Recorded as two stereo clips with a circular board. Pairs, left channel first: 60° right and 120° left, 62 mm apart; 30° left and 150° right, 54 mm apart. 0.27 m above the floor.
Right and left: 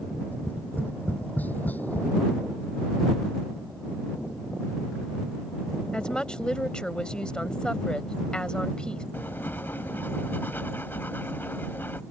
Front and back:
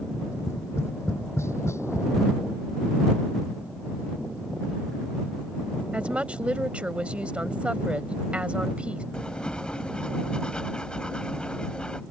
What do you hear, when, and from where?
0.3 s tapping: straight ahead
5.9 s a woman speaking: 120° right
9.1 s writing: 30° right